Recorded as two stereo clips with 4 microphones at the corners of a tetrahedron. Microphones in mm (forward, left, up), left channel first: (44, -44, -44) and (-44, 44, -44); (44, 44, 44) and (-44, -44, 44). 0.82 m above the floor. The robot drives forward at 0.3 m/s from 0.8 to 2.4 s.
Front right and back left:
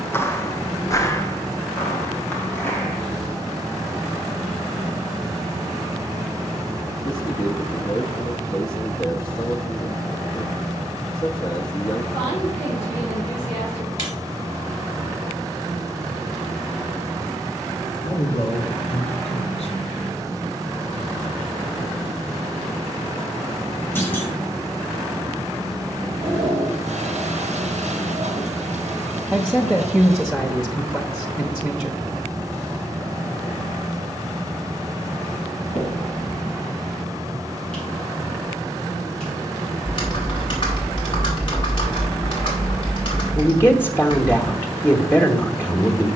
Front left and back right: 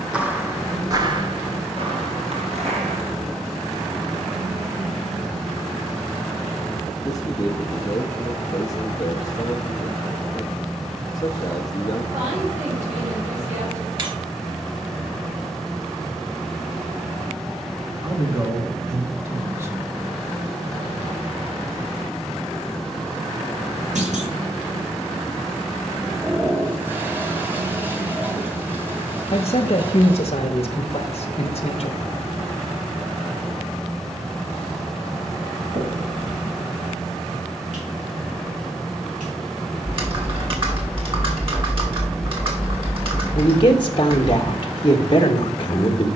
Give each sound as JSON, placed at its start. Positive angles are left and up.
{"t": 0.1, "sound": "footsteps", "azimuth_deg": -75, "distance_m": 0.8}
{"t": 7.0, "sound": "a man speaking", "azimuth_deg": -10, "distance_m": 0.6}
{"t": 12.1, "sound": "a woman speaking", "azimuth_deg": -120, "distance_m": 4.5}
{"t": 14.0, "sound": "breaking glass", "azimuth_deg": -90, "distance_m": 2.5}
{"t": 18.0, "sound": "a man speaking", "azimuth_deg": -70, "distance_m": 2.0}
{"t": 23.9, "sound": "a clunk", "azimuth_deg": -115, "distance_m": 2.5}
{"t": 26.1, "sound": "a toilet flushing", "azimuth_deg": 150, "distance_m": 1.5}
{"t": 29.3, "sound": "a man speaking", "azimuth_deg": 50, "distance_m": 0.8}
{"t": 35.7, "sound": "a finger snap", "azimuth_deg": -130, "distance_m": 5.0}
{"t": 39.8, "sound": "typing on a keyboard", "azimuth_deg": -95, "distance_m": 3.0}
{"t": 43.4, "sound": "a woman speaking", "azimuth_deg": 15, "distance_m": 1.0}